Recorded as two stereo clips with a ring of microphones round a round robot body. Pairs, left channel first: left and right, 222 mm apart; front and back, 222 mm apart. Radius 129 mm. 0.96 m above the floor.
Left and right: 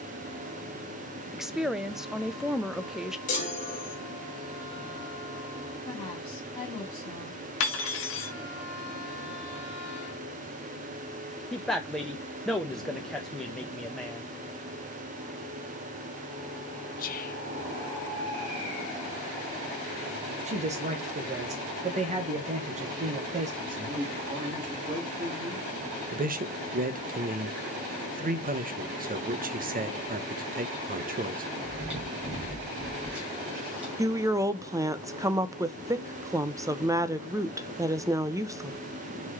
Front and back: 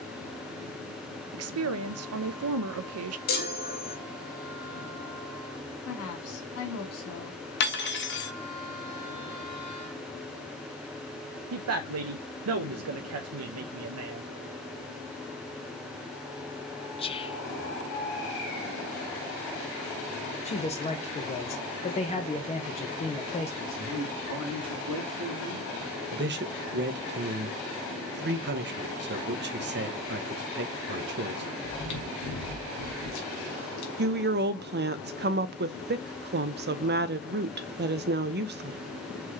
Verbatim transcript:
experienced on a former occasion. Perhaps. I hope so. Keep back, lady. No one is gonna catch me and make me a man. She disliked Fugaz, but they had the advantage of being a placeholder. The bishop read to me three punishments of which he said I could pick my choice. Two-year-old plants come up with thick clumps of matted root that is now useless.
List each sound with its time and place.
1.3 s a woman speaking: straight behind, 0.6 m
3.3 s a chime: 35° left, 0.7 m
5.8 s a woman speaking: 15° left, 2.5 m
7.6 s cutlery clinking: 45° left, 0.6 m
11.5 s a man speaking: straight behind, 0.7 m
17.0 s whispering: 60° left, 0.5 m
20.4 s a man speaking: 45° right, 0.8 m
23.6 s a man speaking: 160° right, 1.9 m
26.1 s a man speaking: 140° right, 0.8 m
31.6 s chewing: 5° right, 1.4 m
34.0 s a woman speaking: 165° right, 0.6 m